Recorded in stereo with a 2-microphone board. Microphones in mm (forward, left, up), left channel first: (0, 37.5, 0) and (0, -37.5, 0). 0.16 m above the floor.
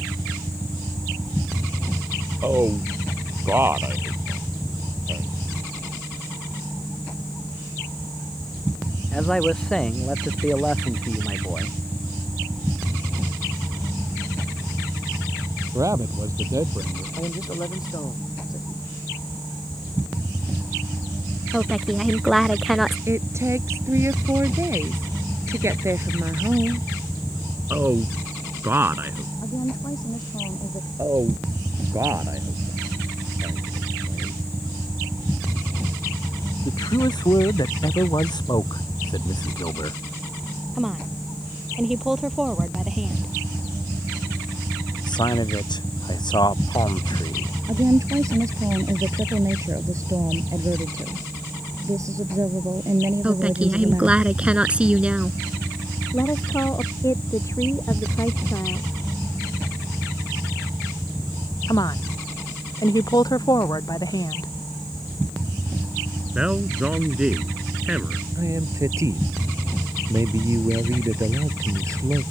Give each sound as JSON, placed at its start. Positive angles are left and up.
{"t": 2.4, "sound": "a man speaking", "side_deg": -35}
{"t": 9.1, "sound": "a man speaking", "side_deg": 10}
{"t": 15.7, "sound": "a man speaking", "side_deg": -45}
{"t": 17.2, "sound": "a man speaking", "side_deg": 60}
{"t": 21.5, "sound": "a woman speaking", "side_deg": 0}
{"t": 23.1, "sound": "a woman speaking", "side_deg": -40}
{"t": 27.7, "sound": "a man speaking", "side_deg": -35}
{"t": 29.4, "sound": "a woman speaking", "side_deg": 70}
{"t": 31.0, "sound": "a man speaking", "side_deg": -45}
{"t": 36.6, "sound": "a man speaking", "side_deg": 75}
{"t": 40.8, "sound": "a woman speaking", "side_deg": -5}
{"t": 45.1, "sound": "a man speaking", "side_deg": 80}
{"t": 47.7, "sound": "a woman speaking", "side_deg": -45}
{"t": 53.2, "sound": "a woman speaking", "side_deg": -15}
{"t": 56.1, "sound": "a woman speaking", "side_deg": 40}
{"t": 61.7, "sound": "a woman speaking", "side_deg": 60}
{"t": 66.3, "sound": "a man speaking", "side_deg": -15}
{"t": 68.3, "sound": "a man speaking", "side_deg": -45}